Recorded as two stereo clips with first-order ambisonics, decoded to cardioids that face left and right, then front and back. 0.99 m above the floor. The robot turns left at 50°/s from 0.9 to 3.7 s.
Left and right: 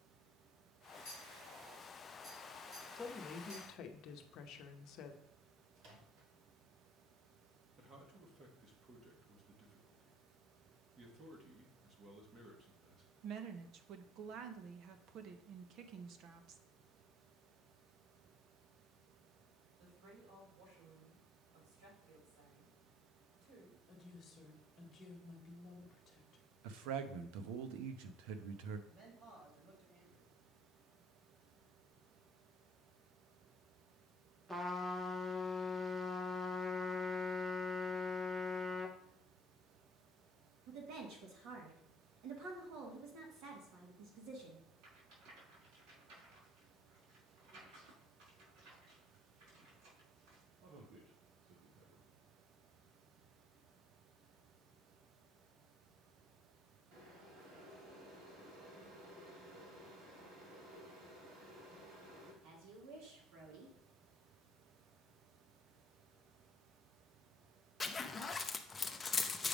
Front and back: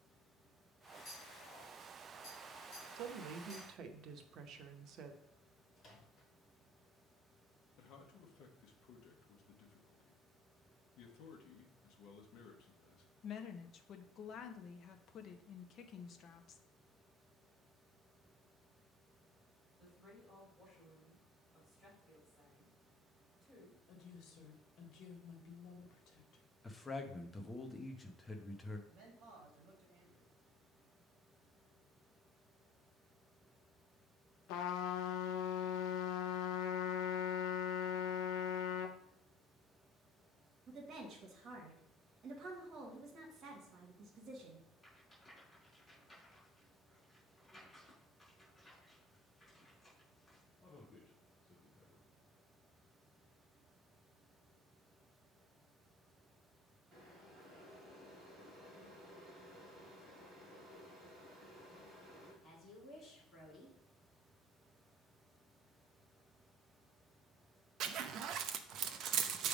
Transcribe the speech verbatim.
I thought maybe he tightened his pressure and said. But how to effect this project was the difficulty. The authority, as well as merit in this. Metternich would gladly have put it in kicking straps. The three old washerwomen of Strathfield sang, two. Adieu, sir. Adieu, my beloved protector. A fragment of old Egypt had returned. Then paused and looked at Andrew. The bench was hard, and upon the whole he was not satisfied with his position. Oh, good. As you wish, Brody.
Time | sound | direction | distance
1.1 | a clink | 65° left | 4 m
3.0 | a woman speaking | 170° left | 0.7 m
5.8 | a microwave | 60° right | 1.8 m
7.8 | a man speaking | 30° right | 1.2 m
13.2 | a woman speaking | 50° right | 0.7 m
19.8 | a woman speaking | 85° right | 4.5 m
23.9 | a woman speaking | 30° left | 1.4 m
26.6 | a man speaking | 80° right | 0.7 m
28.9 | a man speaking | 135° right | 1.9 m
34.5 | a trumpet | 5° right | 0.7 m
40.7 | a woman speaking | 120° right | 1.4 m
44.8 | a rattle | 80° right | 4.5 m
50.6 | a man speaking | 75° right | 1.1 m
56.9 | boiling | 110° right | 2.5 m
62.4 | a woman speaking | 80° right | 1.9 m
67.8 | a zipper | 160° left | 0.5 m